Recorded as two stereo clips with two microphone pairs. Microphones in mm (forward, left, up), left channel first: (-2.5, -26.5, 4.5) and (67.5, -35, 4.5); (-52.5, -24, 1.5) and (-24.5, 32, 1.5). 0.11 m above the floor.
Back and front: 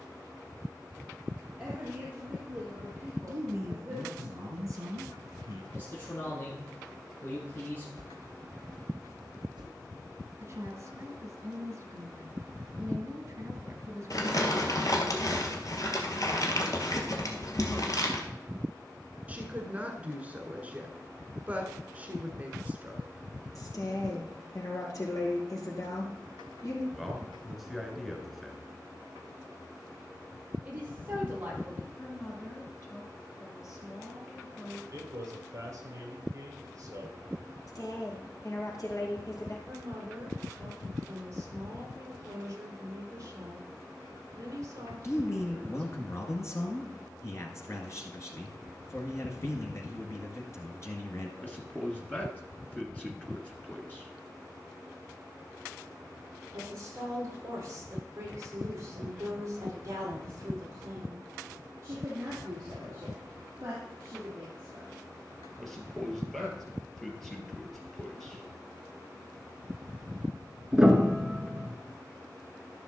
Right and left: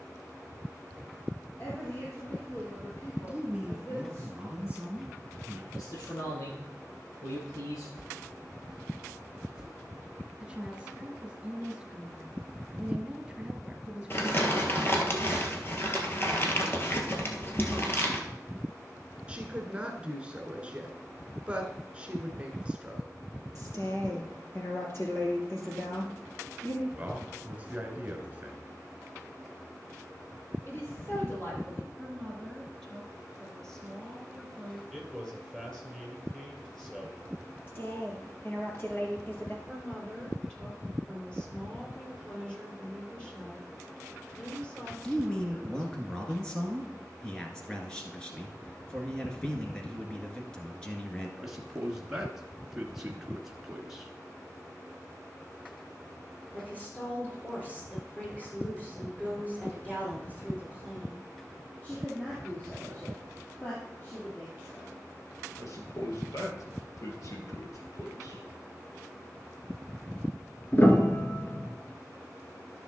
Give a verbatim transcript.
The transfer was on his way, and they knew Trevor, who was waiting for them in the lobby. She could not do so as yet, but she would make a start. Stay, interrupted Lady Isabel. You... Well, what's the idea of the thing? It is so delightful. Her mother took the small room. It was a fascinating occasion, so... Stay, interrupted Lady Isabel. Her mother took from a small enclosure beneath the shelf. Then saw... Do you mean Welcome Robin song? He asked rather sheepishly, for he had a feeling that he would be the victim of Jenny Wren. I suppose that fits into its place. Like a stalled horse that breaks loose and goes at a gallop through the plain. She could not do so as yet, but she would make a start. I suppose that fits into its place.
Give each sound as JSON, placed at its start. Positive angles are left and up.
{"t": 1.6, "sound": "a woman speaking", "azimuth_deg": -75, "distance_m": 3.0}
{"t": 3.3, "sound": "a man speaking", "azimuth_deg": -5, "distance_m": 2.0}
{"t": 5.7, "sound": "a man speaking", "azimuth_deg": -130, "distance_m": 3.0}
{"t": 8.0, "sound": "a whoosh", "azimuth_deg": -15, "distance_m": 1.5}
{"t": 10.4, "sound": "a woman speaking", "azimuth_deg": -10, "distance_m": 2.0}
{"t": 14.1, "sound": "crumpling", "azimuth_deg": -160, "distance_m": 1.5}
{"t": 19.3, "sound": "a woman speaking", "azimuth_deg": 20, "distance_m": 1.2}
{"t": 23.6, "sound": "a woman speaking", "azimuth_deg": -155, "distance_m": 3.0}
{"t": 26.9, "sound": "a man speaking", "azimuth_deg": 85, "distance_m": 1.6}
{"t": 30.6, "sound": "a woman speaking", "azimuth_deg": -70, "distance_m": 3.5}
{"t": 32.0, "sound": "a woman speaking", "azimuth_deg": 170, "distance_m": 2.0}
{"t": 34.9, "sound": "a man speaking", "azimuth_deg": -35, "distance_m": 2.5}
{"t": 37.7, "sound": "a woman speaking", "azimuth_deg": -160, "distance_m": 2.5}
{"t": 39.7, "sound": "a woman speaking", "azimuth_deg": -40, "distance_m": 3.0}
{"t": 45.0, "sound": "a man speaking", "azimuth_deg": 175, "distance_m": 1.5}
{"t": 51.4, "sound": "a man speaking", "azimuth_deg": 140, "distance_m": 1.1}
{"t": 56.5, "sound": "a woman speaking", "azimuth_deg": -50, "distance_m": 5.5}
{"t": 61.8, "sound": "a woman speaking", "azimuth_deg": -55, "distance_m": 2.5}
{"t": 65.6, "sound": "a man speaking", "azimuth_deg": -100, "distance_m": 2.0}
{"t": 70.7, "sound": "a piano", "azimuth_deg": -80, "distance_m": 1.1}